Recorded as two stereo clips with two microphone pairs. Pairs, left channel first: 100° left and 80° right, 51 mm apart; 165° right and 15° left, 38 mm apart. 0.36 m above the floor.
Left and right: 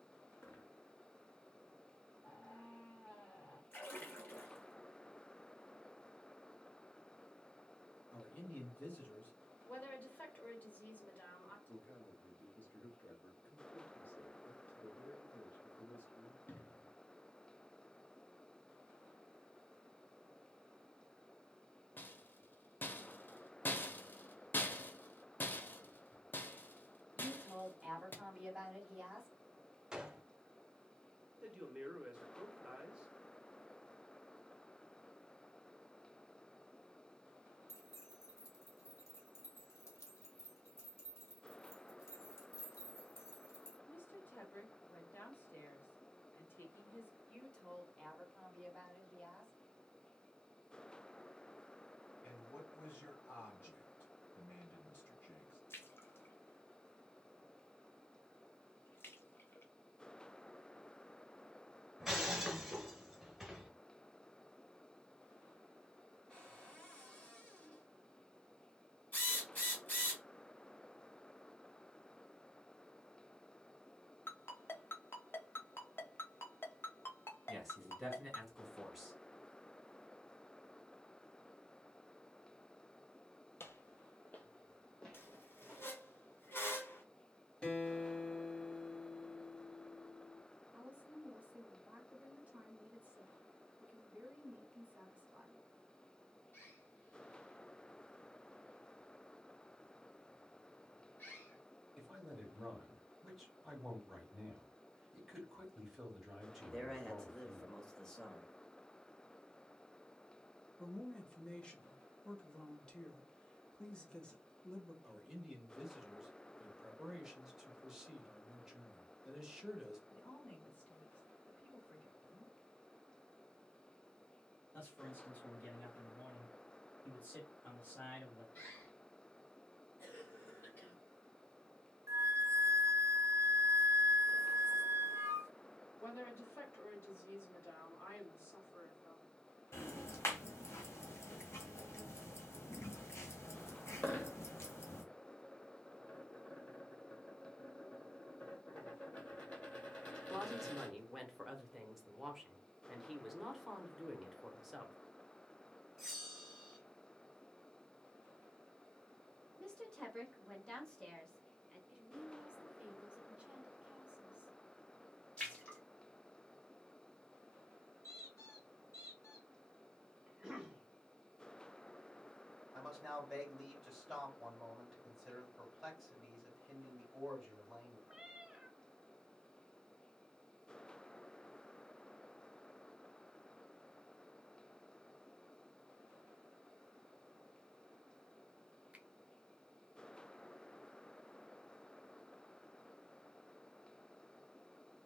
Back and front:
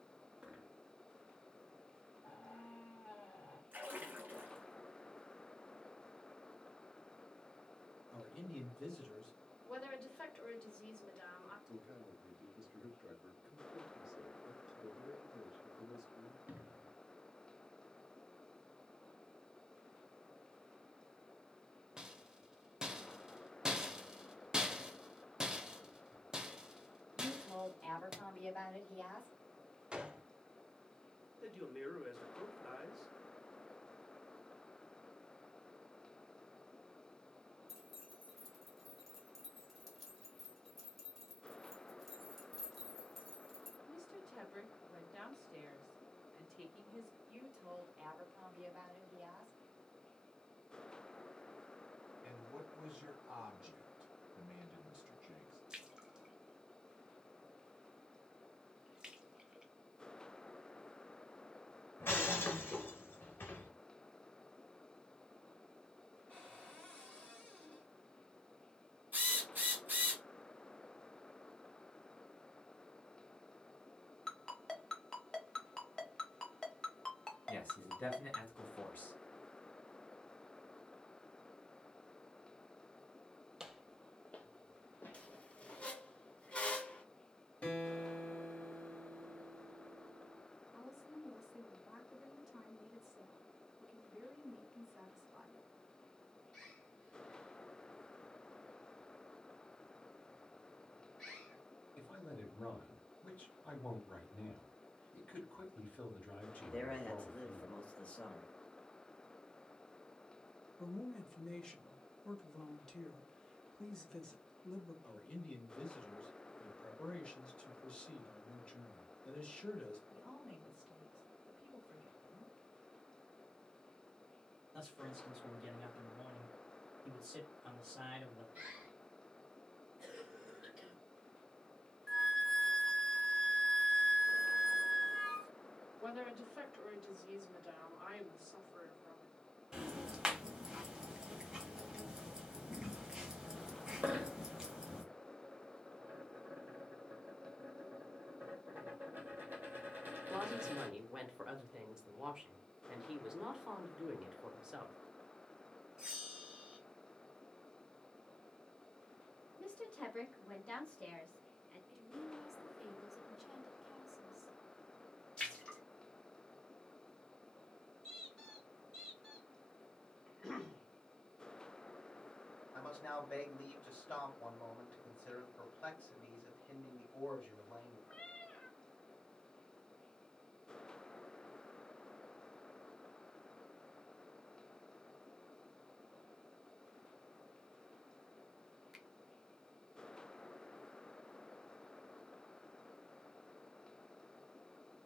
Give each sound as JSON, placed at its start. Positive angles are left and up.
{"t": 0.4, "sound": "a dropped coin", "azimuth_deg": 75, "distance_m": 1.4}
{"t": 2.2, "sound": "a squeak", "azimuth_deg": 170, "distance_m": 1.2}
{"t": 3.7, "sound": "a splash", "azimuth_deg": 50, "distance_m": 1.3}
{"t": 8.1, "sound": "a man speaking", "azimuth_deg": 130, "distance_m": 1.2}
{"t": 9.7, "sound": "a woman speaking", "azimuth_deg": 140, "distance_m": 1.3}
{"t": 11.7, "sound": "a man speaking", "azimuth_deg": 85, "distance_m": 1.1}
{"t": 16.5, "sound": "an explosion", "azimuth_deg": 50, "distance_m": 0.6}
{"t": 22.0, "sound": "a rattle", "azimuth_deg": 75, "distance_m": 0.5}
{"t": 27.1, "sound": "a woman speaking", "azimuth_deg": -145, "distance_m": 1.7}
{"t": 29.9, "sound": "a gunshot", "azimuth_deg": -20, "distance_m": 0.6}
{"t": 31.4, "sound": "a man speaking", "azimuth_deg": -75, "distance_m": 0.8}
{"t": 37.7, "sound": "keys jangling", "azimuth_deg": 105, "distance_m": 1.5}
{"t": 43.9, "sound": "a woman speaking", "azimuth_deg": 115, "distance_m": 1.2}
{"t": 47.3, "sound": "a woman speaking", "azimuth_deg": 55, "distance_m": 0.9}
{"t": 52.2, "sound": "a man speaking", "azimuth_deg": 75, "distance_m": 2.0}
{"t": 55.7, "sound": "a splash", "azimuth_deg": 80, "distance_m": 0.5}
{"t": 62.0, "sound": "breaking glass", "azimuth_deg": -160, "distance_m": 1.4}
{"t": 66.3, "sound": "a cupboard door", "azimuth_deg": 160, "distance_m": 1.8}
{"t": 69.1, "sound": "a drill", "azimuth_deg": 50, "distance_m": 1.2}
{"t": 74.3, "sound": "a ringtone", "azimuth_deg": 125, "distance_m": 0.8}
{"t": 77.5, "sound": "a man speaking", "azimuth_deg": -165, "distance_m": 2.0}
{"t": 83.6, "sound": "footsteps", "azimuth_deg": 90, "distance_m": 0.5}
{"t": 85.1, "sound": "a squeak", "azimuth_deg": 140, "distance_m": 1.0}
{"t": 87.6, "sound": "a guitar", "azimuth_deg": 165, "distance_m": 1.5}
{"t": 90.7, "sound": "a woman speaking", "azimuth_deg": -60, "distance_m": 1.3}
{"t": 96.5, "sound": "a bird", "azimuth_deg": 115, "distance_m": 1.7}
{"t": 102.0, "sound": "a man speaking", "azimuth_deg": -160, "distance_m": 1.8}
{"t": 106.7, "sound": "a man speaking", "azimuth_deg": 175, "distance_m": 1.0}
{"t": 110.8, "sound": "a man speaking", "azimuth_deg": 140, "distance_m": 0.8}
{"t": 115.0, "sound": "a man speaking", "azimuth_deg": -145, "distance_m": 0.9}
{"t": 120.1, "sound": "a woman speaking", "azimuth_deg": 115, "distance_m": 1.2}
{"t": 124.7, "sound": "a man speaking", "azimuth_deg": 125, "distance_m": 1.4}
{"t": 128.6, "sound": "a bird", "azimuth_deg": 60, "distance_m": 1.7}
{"t": 130.0, "sound": "a cough", "azimuth_deg": 85, "distance_m": 2.0}
{"t": 132.1, "sound": "a flute", "azimuth_deg": -80, "distance_m": 0.9}
{"t": 136.0, "sound": "a woman speaking", "azimuth_deg": 85, "distance_m": 1.6}
{"t": 139.7, "sound": "ticking", "azimuth_deg": 85, "distance_m": 0.9}
{"t": 144.0, "sound": "a dropped coin", "azimuth_deg": 40, "distance_m": 1.1}
{"t": 150.3, "sound": "a woman speaking", "azimuth_deg": 0, "distance_m": 0.8}
{"t": 156.0, "sound": "a bell", "azimuth_deg": 15, "distance_m": 1.3}
{"t": 159.6, "sound": "a woman speaking", "azimuth_deg": 165, "distance_m": 1.0}
{"t": 161.9, "sound": "a woman speaking", "azimuth_deg": -70, "distance_m": 0.8}
{"t": 165.4, "sound": "a splash", "azimuth_deg": 150, "distance_m": 1.4}
{"t": 168.0, "sound": "a squeak", "azimuth_deg": 115, "distance_m": 1.4}
{"t": 170.3, "sound": "a cough", "azimuth_deg": -125, "distance_m": 0.9}
{"t": 172.7, "sound": "a man speaking", "azimuth_deg": -160, "distance_m": 1.8}
{"t": 178.1, "sound": "a cat meowing", "azimuth_deg": -140, "distance_m": 0.5}
{"t": 188.9, "sound": "a finger snap", "azimuth_deg": -65, "distance_m": 0.6}